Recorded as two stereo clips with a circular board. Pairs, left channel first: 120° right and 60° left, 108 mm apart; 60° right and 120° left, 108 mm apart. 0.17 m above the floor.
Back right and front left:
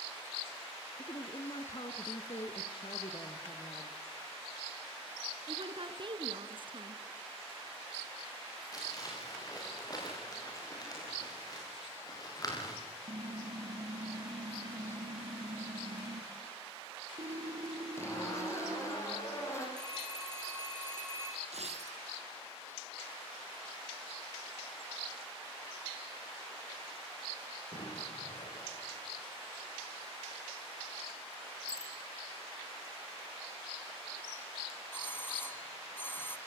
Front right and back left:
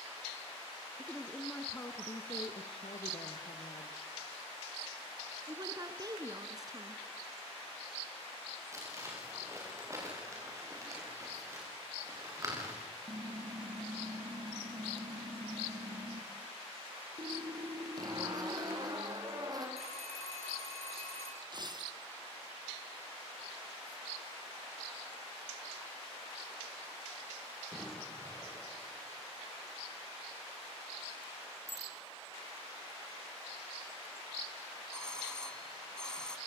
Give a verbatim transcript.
If it is in my power to do so, it shall be done, comrades. And what about Davy all this time?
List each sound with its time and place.
1.0 s a woman speaking: 155° right, 1.7 m; by 3.9 s 65° right, 3 m
5.5 s a woman speaking: 75° left, 1.8 m
8.7 s crumpling: 175° right, 8.5 m
13.1 s typing on a keyboard: 85° left, 3.5 m
18.0 s a zipper: 175° left, 6.5 m
19.8 s a phone ringing: 35° right, 7 m
21.4 s a dropped coin: 70° left, 1.5 m
27.7 s an explosion: 140° right, 5.5 m
31.7 s a bicycle bell: 175° right, 7.5 m
34.9 s a doorbell: 125° right, 1.8 m